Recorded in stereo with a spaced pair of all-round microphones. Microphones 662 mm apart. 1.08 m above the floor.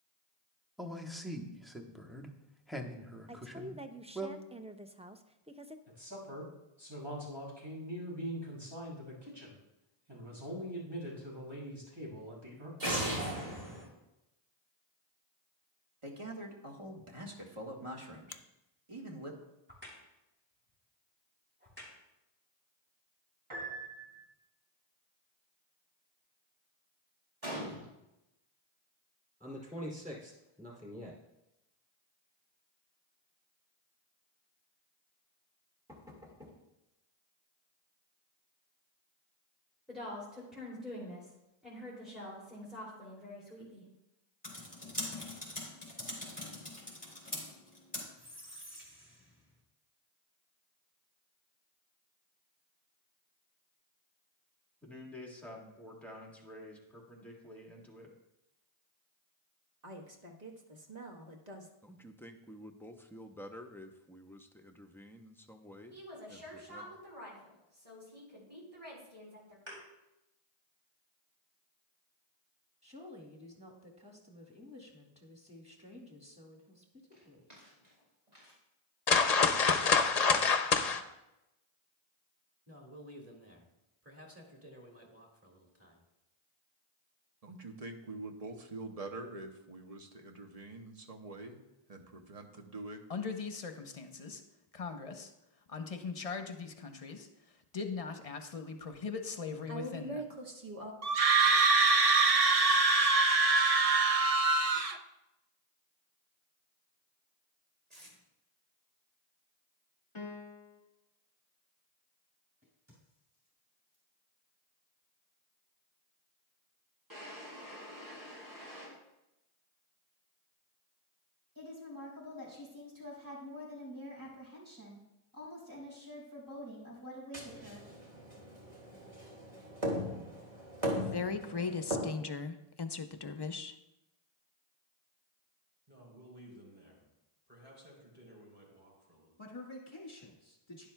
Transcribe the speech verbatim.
Oh, I see, said Bernard, handing her a I tell you cushion. that you shan't Well, enter this house because it. At supper, Sir Launcelot came near being consigned to the kitchen, and was only admitted to the ladies' table at the earl. They gathered a whole basket full of mushrooms, even little. On the twenty-sixth, nothing yet. The dolls took turns doing this, and heard the shell sing softly and very sweetly. The noonday sun poured down its rays perpendicularly into it. I expect it's the smell that does. Don't you think we would both feel better if we was to intervene in some way? He was a sure prevent... shot with the rifle, so's he could beat the Redskins at their... Surely it is not the custom of Englishmen to receive strangers so inhospitably. No, we'll leave them there. Perhaps after dinner we might walk for a little time. Don't you think we would both feel better if we was to intervene in some way and prevent them doing... Under these circumstances, Congress, on taking charge of these countries, did not absolutely prohibit slavery I within them. I will be very them. Close to you all. It is remarkable that she seems to have had more than a mere apprehension, almost an assured foreboding of what awaited her. The very greatest danger, answered the dervish. No, we'll leave them there. Perhaps after dinner we might walk for a little. But her vacations, did she...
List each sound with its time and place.
0.8 s a man speaking: centre (ahead or behind), 0.9 m
3.3 s a woman speaking: 10° right (ahead or behind), 0.5 m
5.9 s a man speaking: 40° right (ahead or behind), 5.5 m
12.8 s an explosion: 60° right (ahead or behind), 1.7 m
16.0 s a man speaking: 45° right (ahead or behind), 1.5 m
18.3 s a finger snap: 65° left (ahead or behind), 0.7 m
19.7 s a crack: 15° right (ahead or behind), 3.5 m
23.5 s a piano: 45° right (ahead or behind), 4 m
27.4 s a gunshot: 55° right (ahead or behind), 2.5 m
29.4 s a man speaking: 10° right (ahead or behind), 3 m
35.9 s knocking: 5° right (ahead or behind), 1.9 m
39.9 s a woman speaking: centre (ahead or behind), 3 m
44.4 s typing on a keyboard: 10° left (ahead or behind), 3 m
48.2 s a squeak: 15° right (ahead or behind), 1.8 m
54.8 s a man speaking: centre (ahead or behind), 1.8 m
59.8 s a woman speaking: 75° right (ahead or behind), 1.5 m
61.8 s a man speaking: 5° left (ahead or behind), 0.6 m
65.9 s a woman speaking: 70° right (ahead or behind), 4.5 m
69.7 s a thud: 45° right (ahead or behind), 4 m
72.8 s a woman speaking: 10° right (ahead or behind), 1.8 m
77.1 s footsteps: 80° right, 5 m; by 78.6 s 75° right (ahead or behind), 4 m
79.1 s a whoosh: 70° left (ahead or behind), 0.7 m
82.7 s a man speaking: 20° right (ahead or behind), 2 m
87.4 s a man speaking: 60° right (ahead or behind), 1.0 m
93.1 s a man speaking: 60° left (ahead or behind), 0.9 m
99.7 s a woman speaking: 60° right (ahead or behind), 1.6 m
101.0 s a scream: 60° right (ahead or behind), 0.8 m
107.9 s tape being pulled: 70° right (ahead or behind), 1.9 m
110.2 s a piano: 45° left (ahead or behind), 1.2 m
112.6 s a crack: 30° right (ahead or behind), 6 m
117.1 s a drawer: 30° right (ahead or behind), 3 m
121.5 s a woman speaking: 30° right (ahead or behind), 5.5 m
127.3 s tapping: 55° right (ahead or behind), 2 m
130.9 s a woman speaking: 40° left (ahead or behind), 0.6 m
135.9 s a man speaking: 15° right (ahead or behind), 4 m
139.4 s a man speaking: 45° left (ahead or behind), 1.7 m